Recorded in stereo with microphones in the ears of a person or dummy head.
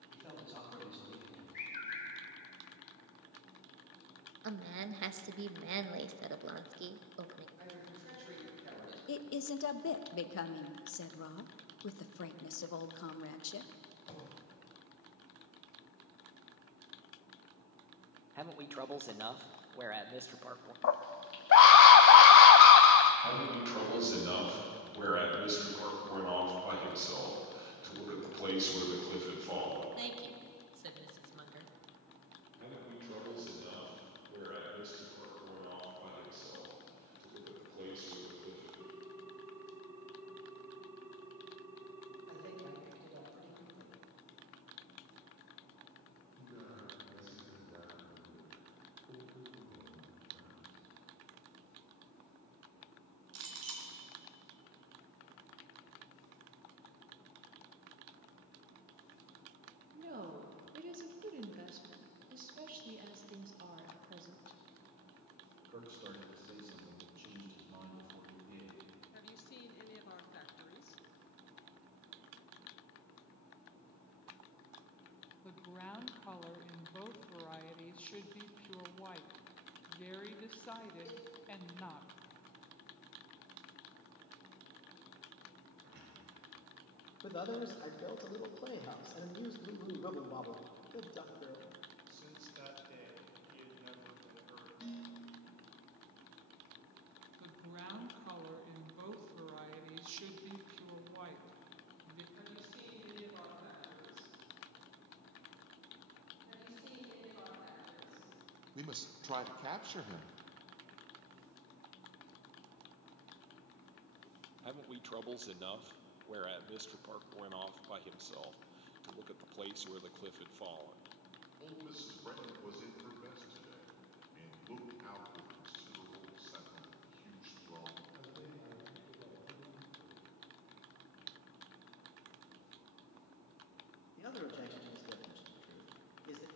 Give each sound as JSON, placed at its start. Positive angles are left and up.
{"t": 0.1, "sound": "a man speaking", "side_deg": -5, "distance_m": 6.5}
{"t": 1.5, "sound": "a bird", "side_deg": 45, "distance_m": 4.0}
{"t": 4.4, "sound": "a woman speaking", "side_deg": -60, "distance_m": 0.9}
{"t": 7.6, "sound": "a man speaking", "side_deg": -35, "distance_m": 5.5}
{"t": 9.1, "sound": "a woman speaking", "side_deg": 65, "distance_m": 0.9}
{"t": 14.1, "sound": "a whoosh", "side_deg": 35, "distance_m": 5.0}
{"t": 18.4, "sound": "a man speaking", "side_deg": -15, "distance_m": 0.7}
{"t": 20.8, "sound": "a scream", "side_deg": 65, "distance_m": 0.6}
{"t": 23.2, "sound": "a man speaking", "side_deg": -10, "distance_m": 6.0}
{"t": 30.0, "sound": "a woman speaking", "side_deg": -65, "distance_m": 1.3}
{"t": 32.6, "sound": "a man speaking", "side_deg": -45, "distance_m": 3.5}
{"t": 38.8, "sound": "a ringtone", "side_deg": -20, "distance_m": 1.1}
{"t": 42.3, "sound": "a man speaking", "side_deg": -55, "distance_m": 6.0}
{"t": 46.4, "sound": "a man speaking", "side_deg": -10, "distance_m": 5.5}
{"t": 53.3, "sound": "a clink", "side_deg": -65, "distance_m": 2.5}
{"t": 59.9, "sound": "a woman speaking", "side_deg": -45, "distance_m": 1.3}
{"t": 65.7, "sound": "a man speaking", "side_deg": -50, "distance_m": 3.0}
{"t": 69.1, "sound": "a woman speaking", "side_deg": 50, "distance_m": 0.9}
{"t": 75.4, "sound": "a woman speaking", "side_deg": 5, "distance_m": 0.8}
{"t": 81.0, "sound": "a cowbell", "side_deg": 20, "distance_m": 4.5}
{"t": 85.8, "sound": "a cupboard door", "side_deg": -55, "distance_m": 4.5}
{"t": 87.2, "sound": "a man speaking", "side_deg": 20, "distance_m": 1.8}
{"t": 92.1, "sound": "a man speaking", "side_deg": -40, "distance_m": 3.5}
{"t": 94.8, "sound": "dishes clattering", "side_deg": 5, "distance_m": 5.5}
{"t": 97.4, "sound": "a woman speaking", "side_deg": -65, "distance_m": 1.5}
{"t": 102.3, "sound": "a woman speaking", "side_deg": -40, "distance_m": 4.5}
{"t": 106.5, "sound": "a woman speaking", "side_deg": -50, "distance_m": 6.0}
{"t": 108.8, "sound": "a man speaking", "side_deg": -25, "distance_m": 0.7}
{"t": 114.6, "sound": "a man speaking", "side_deg": -35, "distance_m": 0.5}
{"t": 121.6, "sound": "a man speaking", "side_deg": -5, "distance_m": 3.5}
{"t": 128.2, "sound": "a man speaking", "side_deg": -20, "distance_m": 5.0}
{"t": 134.2, "sound": "a man speaking", "side_deg": 55, "distance_m": 2.0}